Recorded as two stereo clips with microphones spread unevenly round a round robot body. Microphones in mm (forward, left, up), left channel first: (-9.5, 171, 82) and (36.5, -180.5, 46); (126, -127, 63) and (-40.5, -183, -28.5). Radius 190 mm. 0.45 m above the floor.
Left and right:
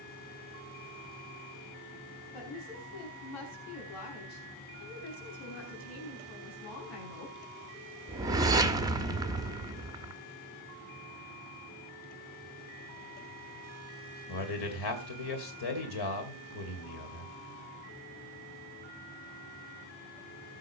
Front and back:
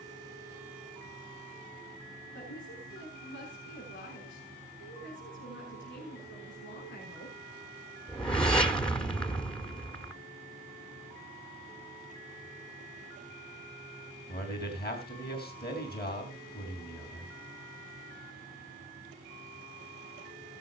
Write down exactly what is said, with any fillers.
But Missus Smith must be obliged. Your business will not detain you from us long, I hope." "But it'd have to be a steady job," put in the other.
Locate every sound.
2.3 s a woman speaking: 85° left, 5 m
8.1 s a whoosh: 135° right, 1.3 m
14.3 s a man speaking: 105° left, 2.5 m